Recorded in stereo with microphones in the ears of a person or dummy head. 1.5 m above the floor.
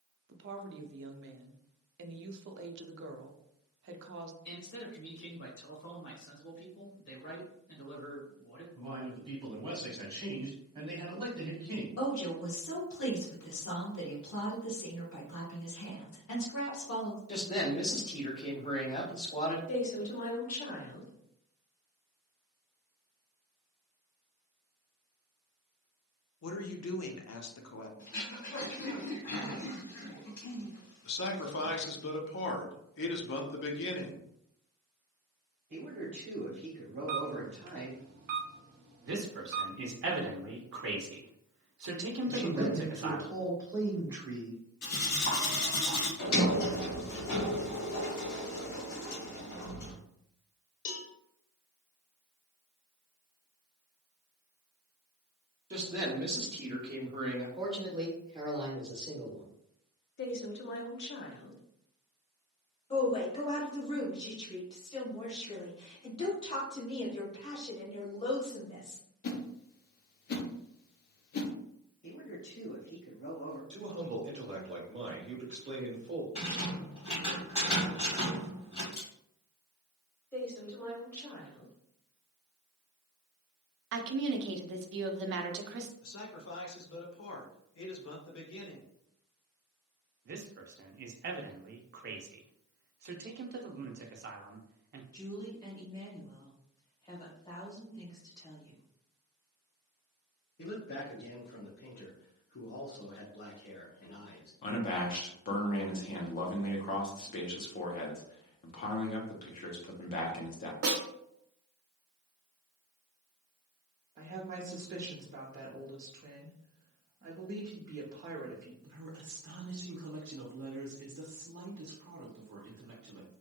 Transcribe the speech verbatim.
The poverty of the young man and the youthful age of the girl had caused... Instead of communicating by telephone like sensible people, they write and deliver what? The mind of the people in Wessex had changed, and they had elected him king. Ojo was so pleased with this song that he applauded the singer by clapping his hands, and Scraps followed. Just then, Missus Teeter came hurrying up and squatted. Say so to my own child. What are you doing? Asked the Coeval. The sacrifice is but a part. It is but the beginning. He wondered, too, if he could roll over in time. This person is evidently crazy. So take him to the lunatic asylum. A tall plane tree. Just then, Missus Teeter came hurrying up. Fortunately, Caroline was a single one. Say so to my own child. Go away, go out of the room, she shrieked, still more shrilly, and don't talk to me of your passion and your loathsomeness. He wondered, too, if he could roll over. To a humble intellect like mine, he would explain in full. Say so to my own child. I communicated this view of the matter to Chris. The sacrifice is but a part. It is but the beginning. This person is evidently crazy. So take him to the lunatic asylum, and Julie and Emmanuel have a thousand things to tell you. He looked back again from the painter, who also had black hair and eyes. Unabashed, Byrne ran his hand lovingly across the spacious foreheads, and piling up the pictures, put them back in his desk. I have my suspicions about that oldest twin. I believe he'd be a pirate if he... Her astonishing collection of letters is the slightest product of her intellectual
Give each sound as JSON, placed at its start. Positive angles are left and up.
{"t": 0.3, "sound": "a woman speaking", "side_deg": -65, "distance_m": 0.5}
{"t": 4.5, "sound": "a man speaking", "side_deg": 65, "distance_m": 1.2}
{"t": 8.8, "sound": "a man speaking", "side_deg": -25, "distance_m": 1.4}
{"t": 12.0, "sound": "a woman speaking", "side_deg": 75, "distance_m": 1.1}
{"t": 17.3, "sound": "a man speaking", "side_deg": 40, "distance_m": 1.3}
{"t": 19.7, "sound": "a woman speaking", "side_deg": 40, "distance_m": 0.9}
{"t": 26.4, "sound": "a woman speaking", "side_deg": 85, "distance_m": 0.6}
{"t": 28.0, "sound": "throat clearing", "side_deg": 60, "distance_m": 1.9}
{"t": 31.1, "sound": "a man speaking", "side_deg": 65, "distance_m": 0.7}
{"t": 35.7, "sound": "a man speaking", "side_deg": -45, "distance_m": 1.3}
{"t": 37.1, "sound": "a camera shutter", "side_deg": -50, "distance_m": 0.7}
{"t": 39.0, "sound": "a man speaking", "side_deg": -65, "distance_m": 0.7}
{"t": 42.2, "sound": "a man speaking", "side_deg": -20, "distance_m": 1.3}
{"t": 44.8, "sound": "cutlery clinking", "side_deg": 55, "distance_m": 1.6}
{"t": 46.2, "sound": "a sliding door", "side_deg": 80, "distance_m": 1.7}
{"t": 50.9, "sound": "a cowbell", "side_deg": 45, "distance_m": 0.9}
{"t": 55.7, "sound": "a man speaking", "side_deg": -35, "distance_m": 0.8}
{"t": 57.6, "sound": "a man speaking", "side_deg": -20, "distance_m": 1.0}
{"t": 60.2, "sound": "a woman speaking", "side_deg": 60, "distance_m": 0.6}
{"t": 62.9, "sound": "a woman speaking", "side_deg": 30, "distance_m": 1.3}
{"t": 69.2, "sound": "a whoosh", "side_deg": 50, "distance_m": 0.6}
{"t": 72.0, "sound": "a man speaking", "side_deg": 55, "distance_m": 1.3}
{"t": 73.7, "sound": "a man speaking", "side_deg": -30, "distance_m": 1.2}
{"t": 76.3, "sound": "a rattle", "side_deg": 35, "distance_m": 1.9}
{"t": 78.9, "sound": "a camera shutter", "side_deg": 35, "distance_m": 1.7}
{"t": 80.3, "sound": "a woman speaking", "side_deg": 10, "distance_m": 1.3}
{"t": 83.9, "sound": "a woman speaking", "side_deg": -65, "distance_m": 0.6}
{"t": 86.0, "sound": "a man speaking", "side_deg": 70, "distance_m": 0.8}
{"t": 90.2, "sound": "a man speaking", "side_deg": -50, "distance_m": 0.5}
{"t": 95.1, "sound": "a woman speaking", "side_deg": 20, "distance_m": 1.5}
{"t": 100.6, "sound": "a man speaking", "side_deg": 55, "distance_m": 0.7}
{"t": 104.6, "sound": "a man speaking", "side_deg": 45, "distance_m": 0.7}
{"t": 110.8, "sound": "a snare drum", "side_deg": -55, "distance_m": 0.9}
{"t": 114.2, "sound": "a woman speaking", "side_deg": -40, "distance_m": 0.6}
{"t": 118.8, "sound": "a woman speaking", "side_deg": -60, "distance_m": 0.8}